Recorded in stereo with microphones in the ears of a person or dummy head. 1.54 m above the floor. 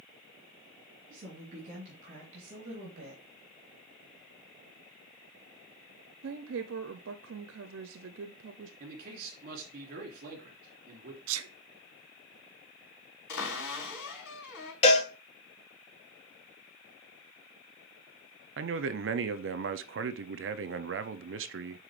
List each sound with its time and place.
1.1 s a woman speaking: 40° right (ahead or behind), 4 m; by 3.2 s 30° right (ahead or behind), 2 m
6.2 s a woman speaking: 65° right (ahead or behind), 0.6 m
8.8 s a man speaking: 45° right (ahead or behind), 3 m
11.3 s a sneeze: 75° right (ahead or behind), 1.0 m
13.3 s a cupboard door: 75° left (ahead or behind), 4 m
14.8 s a cowbell: 35° left (ahead or behind), 1.0 m
18.6 s a man speaking: 60° right (ahead or behind), 0.6 m